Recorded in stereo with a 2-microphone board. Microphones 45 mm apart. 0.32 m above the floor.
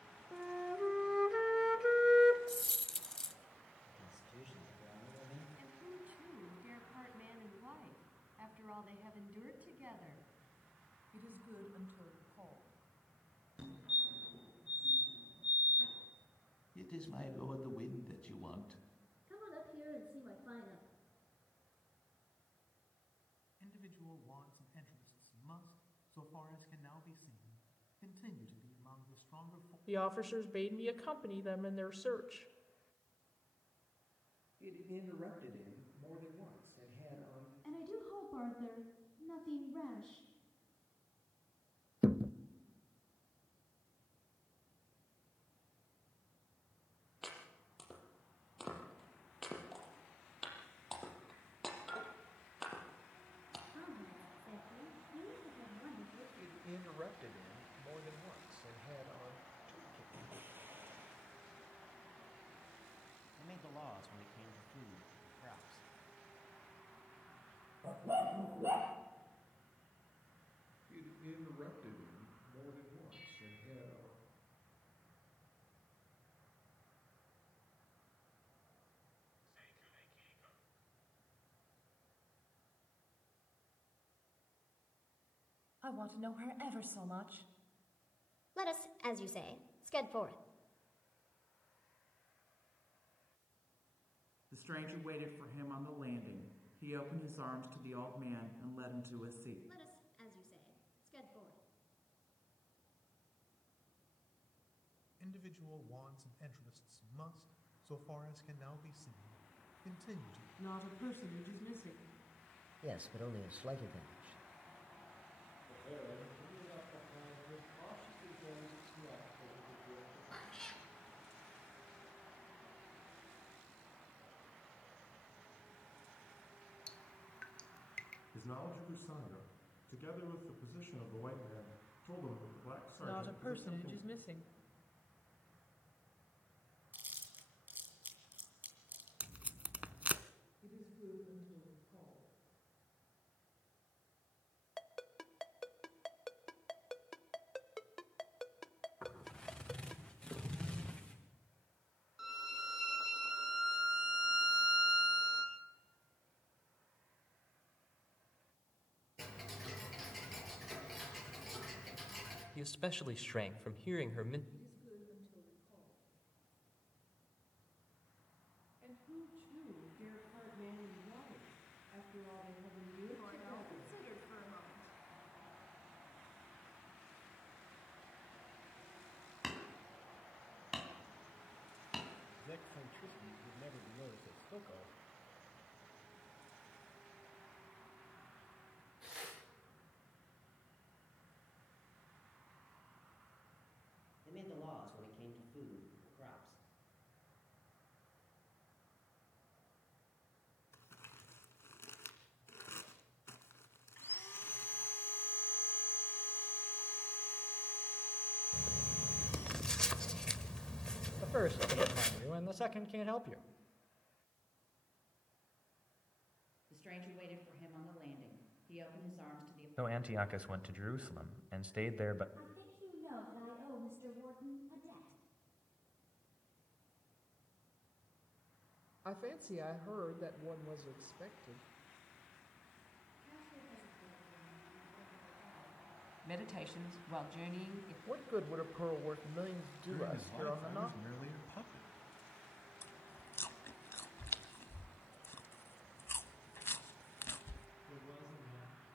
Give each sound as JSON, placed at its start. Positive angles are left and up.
{"t": 0.3, "sound": "a flute", "side_deg": -10, "distance_m": 1.0}
{"t": 2.5, "sound": "a dropped coin", "side_deg": 15, "distance_m": 0.9}
{"t": 3.9, "sound": "a man speaking", "side_deg": -10, "distance_m": 5.5}
{"t": 5.6, "sound": "a woman speaking", "side_deg": -35, "distance_m": 3.0}
{"t": 11.1, "sound": "a woman speaking", "side_deg": -45, "distance_m": 2.5}
{"t": 13.6, "sound": "a fire alarm", "side_deg": -20, "distance_m": 7.0}
{"t": 16.8, "sound": "a man speaking", "side_deg": 20, "distance_m": 3.0}
{"t": 19.3, "sound": "a woman speaking", "side_deg": -40, "distance_m": 3.5}
{"t": 23.6, "sound": "a man speaking", "side_deg": 40, "distance_m": 2.5}
{"t": 29.9, "sound": "a woman speaking", "side_deg": 0, "distance_m": 1.1}
{"t": 34.6, "sound": "a man speaking", "side_deg": -65, "distance_m": 8.0}
{"t": 37.6, "sound": "a woman speaking", "side_deg": 15, "distance_m": 2.5}
{"t": 42.0, "sound": "a thud", "side_deg": -30, "distance_m": 0.5}
{"t": 47.2, "sound": "chopping", "side_deg": 0, "distance_m": 4.5}
{"t": 53.7, "sound": "a woman speaking", "side_deg": -40, "distance_m": 5.0}
{"t": 56.4, "sound": "a man speaking", "side_deg": -25, "distance_m": 1.5}
{"t": 60.1, "sound": "an explosion", "side_deg": -55, "distance_m": 2.5}
{"t": 63.4, "sound": "a man speaking", "side_deg": 10, "distance_m": 1.6}
{"t": 67.8, "sound": "a dog barking", "side_deg": -60, "distance_m": 5.0}
{"t": 70.9, "sound": "a man speaking", "side_deg": -40, "distance_m": 5.5}
{"t": 73.1, "sound": "a bell", "side_deg": -20, "distance_m": 6.5}
{"t": 79.5, "sound": "whispering", "side_deg": -20, "distance_m": 1.5}
{"t": 85.8, "sound": "a woman speaking", "side_deg": -50, "distance_m": 1.8}
{"t": 88.6, "sound": "a woman speaking", "side_deg": 25, "distance_m": 0.9}
{"t": 94.5, "sound": "a woman speaking", "side_deg": -70, "distance_m": 3.5}
{"t": 99.7, "sound": "a woman speaking", "side_deg": 15, "distance_m": 3.5}
{"t": 105.2, "sound": "a man speaking", "side_deg": -5, "distance_m": 1.1}
{"t": 110.6, "sound": "a woman speaking", "side_deg": 60, "distance_m": 3.0}
{"t": 112.8, "sound": "a man speaking", "side_deg": -30, "distance_m": 1.1}
{"t": 115.7, "sound": "a man speaking", "side_deg": 20, "distance_m": 8.0}
{"t": 120.3, "sound": "a cat meowing", "side_deg": 15, "distance_m": 2.5}
{"t": 126.9, "sound": "dripping", "side_deg": 25, "distance_m": 0.9}
{"t": 128.3, "sound": "a man speaking", "side_deg": 50, "distance_m": 3.5}
{"t": 133.0, "sound": "a woman speaking", "side_deg": 45, "distance_m": 1.3}
{"t": 136.9, "sound": "chewing", "side_deg": -45, "distance_m": 2.5}
{"t": 139.2, "sound": "tape being pulled", "side_deg": -35, "distance_m": 0.6}
{"t": 140.6, "sound": "a woman speaking", "side_deg": -20, "distance_m": 7.0}
{"t": 144.8, "sound": "a ringtone", "side_deg": 10, "distance_m": 0.6}
{"t": 149.0, "sound": "footsteps", "side_deg": 15, "distance_m": 5.5}
{"t": 152.2, "sound": "a violin", "side_deg": -10, "distance_m": 2.0}
{"t": 159.2, "sound": "ticking", "side_deg": 0, "distance_m": 5.0}
{"t": 162.6, "sound": "a man speaking", "side_deg": 15, "distance_m": 0.9}
{"t": 164.5, "sound": "a woman speaking", "side_deg": -5, "distance_m": 6.0}
{"t": 168.8, "sound": "a woman speaking", "side_deg": -45, "distance_m": 5.0}
{"t": 173.2, "sound": "a woman speaking", "side_deg": 65, "distance_m": 3.0}
{"t": 179.4, "sound": "hammering", "side_deg": 0, "distance_m": 2.5}
{"t": 182.4, "sound": "a man speaking", "side_deg": 45, "distance_m": 1.3}
{"t": 189.0, "sound": "tearing paper", "side_deg": -15, "distance_m": 9.5}
{"t": 194.2, "sound": "a man speaking", "side_deg": 5, "distance_m": 9.0}
{"t": 200.7, "sound": "crumpling", "side_deg": 75, "distance_m": 1.6}
{"t": 204.0, "sound": "sawing", "side_deg": 60, "distance_m": 1.1}
{"t": 208.5, "sound": "writing", "side_deg": 15, "distance_m": 1.0}
{"t": 211.2, "sound": "a man speaking", "side_deg": -5, "distance_m": 1.0}
{"t": 216.7, "sound": "a woman speaking", "side_deg": -15, "distance_m": 6.5}
{"t": 219.8, "sound": "a man speaking", "side_deg": -30, "distance_m": 1.2}
{"t": 222.3, "sound": "a woman speaking", "side_deg": -85, "distance_m": 8.5}
{"t": 229.1, "sound": "a woman speaking", "side_deg": -35, "distance_m": 1.0}
{"t": 233.1, "sound": "a woman speaking", "side_deg": -10, "distance_m": 8.0}
{"t": 236.2, "sound": "a woman speaking", "side_deg": -20, "distance_m": 2.0}
{"t": 238.1, "sound": "a man speaking", "side_deg": -35, "distance_m": 1.1}
{"t": 239.9, "sound": "a man speaking", "side_deg": 60, "distance_m": 1.6}
{"t": 242.8, "sound": "chewing", "side_deg": 70, "distance_m": 0.6}
{"t": 247.9, "sound": "a man speaking", "side_deg": -25, "distance_m": 3.5}